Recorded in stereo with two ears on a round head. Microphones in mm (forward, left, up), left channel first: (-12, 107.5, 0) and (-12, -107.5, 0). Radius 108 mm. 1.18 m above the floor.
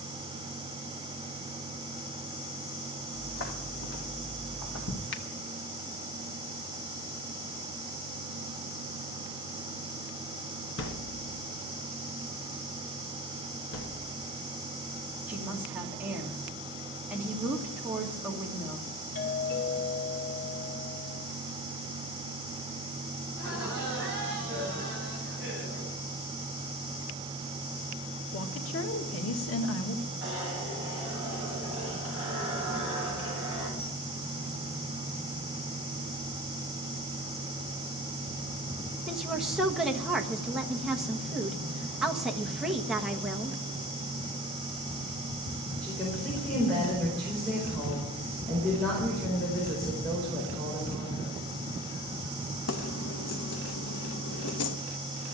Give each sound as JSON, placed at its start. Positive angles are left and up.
{"t": 3.1, "sound": "footsteps", "side_deg": 40, "distance_m": 4.0}
{"t": 5.1, "sound": "a finger snap", "side_deg": 50, "distance_m": 1.2}
{"t": 10.8, "sound": "a thud", "side_deg": 55, "distance_m": 1.9}
{"t": 15.3, "sound": "a woman speaking", "side_deg": -5, "distance_m": 2.5}
{"t": 19.1, "sound": "a doorbell", "side_deg": 45, "distance_m": 4.0}
{"t": 23.3, "sound": "laughter", "side_deg": -45, "distance_m": 8.0}
{"t": 28.3, "sound": "a woman speaking", "side_deg": 60, "distance_m": 1.5}
{"t": 30.2, "sound": "a zipper", "side_deg": -10, "distance_m": 7.0}
{"t": 33.8, "sound": "a camera shutter", "side_deg": 55, "distance_m": 2.5}
{"t": 39.1, "sound": "a woman speaking", "side_deg": 0, "distance_m": 1.3}
{"t": 45.8, "sound": "a woman speaking", "side_deg": 5, "distance_m": 4.5}
{"t": 52.7, "sound": "keys jangling", "side_deg": 60, "distance_m": 0.8}